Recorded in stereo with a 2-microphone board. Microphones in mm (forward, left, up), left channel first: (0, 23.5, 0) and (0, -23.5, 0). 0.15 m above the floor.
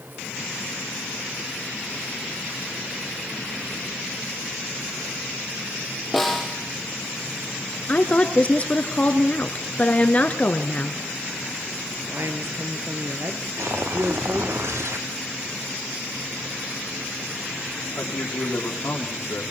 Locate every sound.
6.1 s a snare drum: 5° left (ahead or behind), 4.5 m
7.9 s a woman speaking: 30° left (ahead or behind), 2.5 m
12.1 s a woman speaking: 60° right (ahead or behind), 3 m
13.6 s a whoosh: 80° right, 4 m
17.9 s a man speaking: 70° left (ahead or behind), 7 m